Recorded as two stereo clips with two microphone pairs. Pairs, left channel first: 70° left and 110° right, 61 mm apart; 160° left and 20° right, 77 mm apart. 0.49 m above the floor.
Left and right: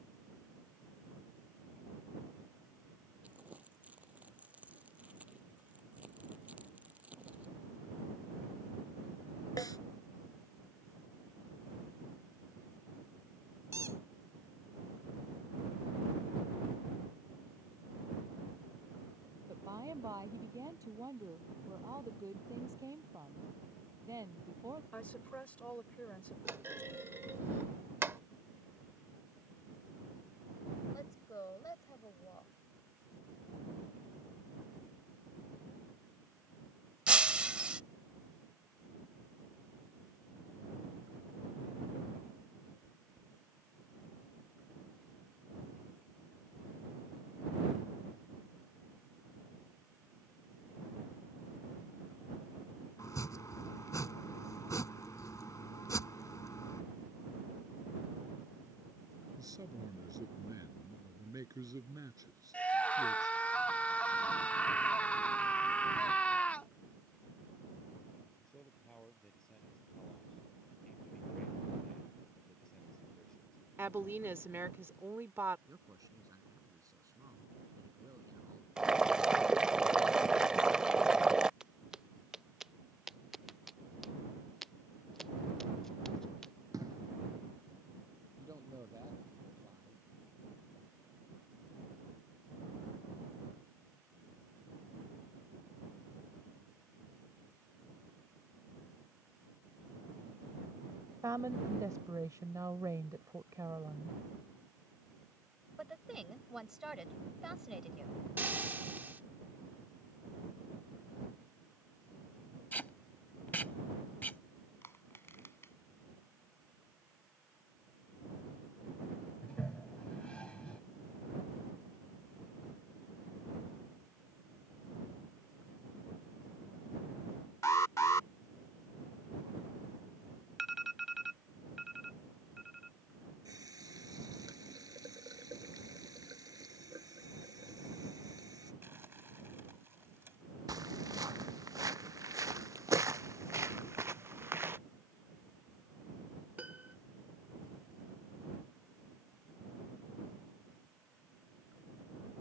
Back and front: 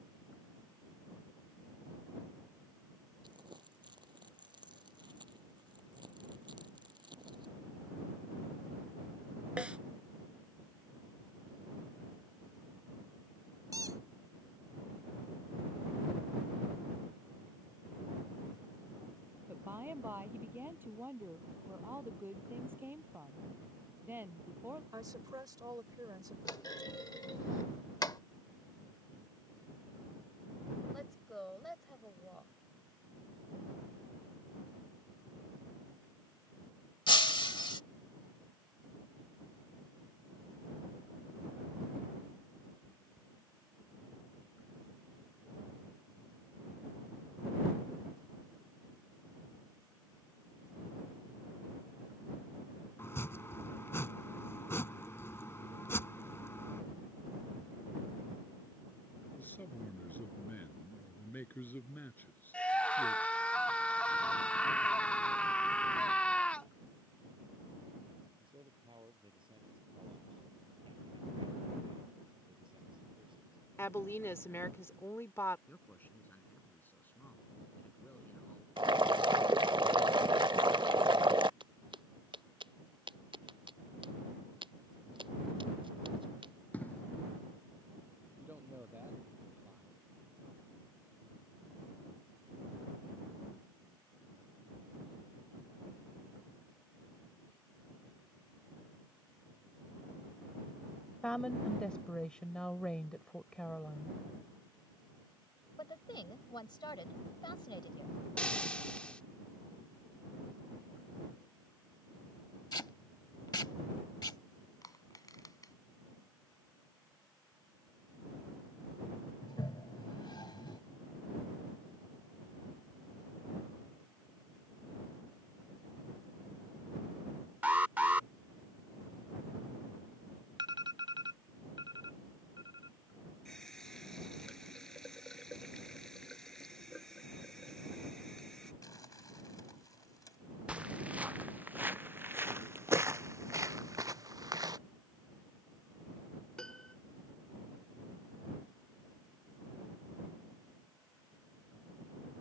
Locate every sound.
3.2 s crumpling: 45° right
9.6 s a snare drum: 55° left
13.7 s a squeak: 70° right
19.5 s a woman speaking: 85° right
24.9 s a woman speaking: 5° left
26.4 s a clunk: 165° right
30.9 s a woman speaking: 75° left
37.1 s breaking glass: 175° left
42.8 s chewing: 20° right
53.0 s chopping: 100° left
59.4 s a man speaking: 135° right
62.5 s a scream: 105° left
68.4 s a man speaking: 10° right
73.8 s a woman speaking: 155° right
75.7 s a man speaking: 135° right
78.8 s boiling: 35° right
81.6 s footsteps: 35° right; by 86.5 s 15° right
86.7 s an explosion: 130° right
88.4 s a man speaking: 85° right
101.2 s a woman speaking: 125° right
105.8 s a woman speaking: 165° left
108.4 s frying: 140° right
112.7 s tape being pulled: 130° left
114.8 s crushing: 120° left
119.4 s a toilet flushing: 140° left
127.6 s an alarm: 50° left
130.6 s an alarm: 25° right
133.4 s a running tap: 120° right
138.8 s crumpling: 160° right
140.7 s footsteps: 95° right; by 144.8 s 60° right
146.6 s a piano: 140° right